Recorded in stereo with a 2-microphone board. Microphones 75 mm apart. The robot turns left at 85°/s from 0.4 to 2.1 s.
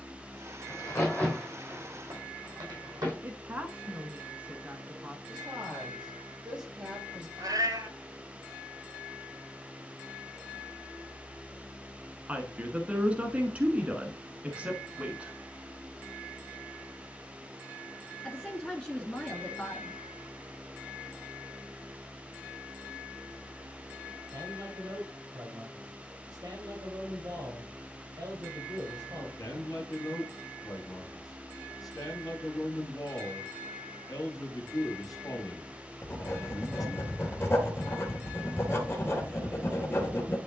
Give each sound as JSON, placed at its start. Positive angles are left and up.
{"t": 0.7, "sound": "a crack", "side_deg": 65, "distance_m": 3.5}
{"t": 3.2, "sound": "a woman speaking", "side_deg": -20, "distance_m": 1.2}
{"t": 5.3, "sound": "a woman speaking", "side_deg": -15, "distance_m": 3.5}
{"t": 7.4, "sound": "a cat meowing", "side_deg": -55, "distance_m": 1.1}
{"t": 12.3, "sound": "a woman speaking", "side_deg": -15, "distance_m": 1.1}
{"t": 18.2, "sound": "a woman speaking", "side_deg": 10, "distance_m": 1.1}
{"t": 24.3, "sound": "a man speaking", "side_deg": -50, "distance_m": 3.0}
{"t": 29.4, "sound": "a man speaking", "side_deg": 55, "distance_m": 3.0}
{"t": 36.0, "sound": "writing", "side_deg": 35, "distance_m": 2.0}